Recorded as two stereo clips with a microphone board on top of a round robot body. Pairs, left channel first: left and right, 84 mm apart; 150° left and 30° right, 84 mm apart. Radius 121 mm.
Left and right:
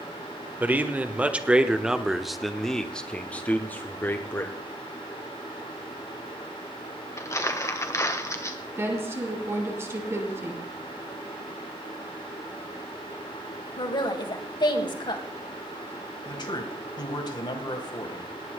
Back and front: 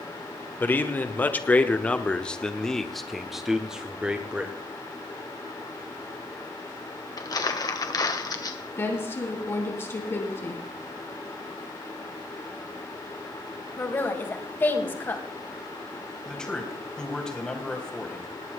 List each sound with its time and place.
0.6 s a man speaking: 150° right, 1.9 m; by 4.5 s 40° left, 1.8 m
7.2 s crumpling: 130° left, 2 m
8.8 s a woman speaking: 150° right, 3.5 m
13.8 s a woman speaking: 90° left, 3 m
16.2 s a man speaking: 70° left, 3.5 m